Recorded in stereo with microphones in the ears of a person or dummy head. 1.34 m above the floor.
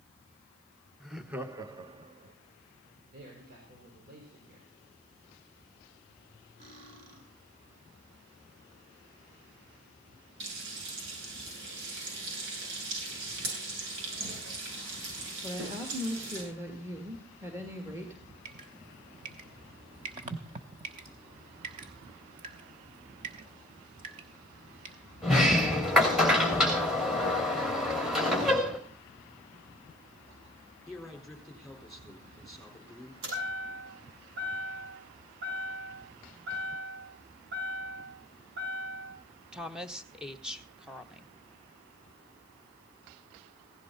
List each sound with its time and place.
1.0 s laughter: centre (ahead or behind), 1.4 m; by 2.4 s 45° right (ahead or behind), 1.4 m
3.1 s a man speaking: 55° right (ahead or behind), 5 m
6.6 s cutlery clinking: 40° right (ahead or behind), 5 m
10.4 s frying: 70° right (ahead or behind), 8 m
15.4 s a woman speaking: 10° right (ahead or behind), 2.5 m
18.4 s dripping: 20° right (ahead or behind), 0.9 m
25.2 s a sliding door: 5° right (ahead or behind), 2.5 m
30.9 s a man speaking: 5° left (ahead or behind), 4 m
33.2 s a chime: 75° right (ahead or behind), 7.5 m
39.5 s a woman speaking: centre (ahead or behind), 1.1 m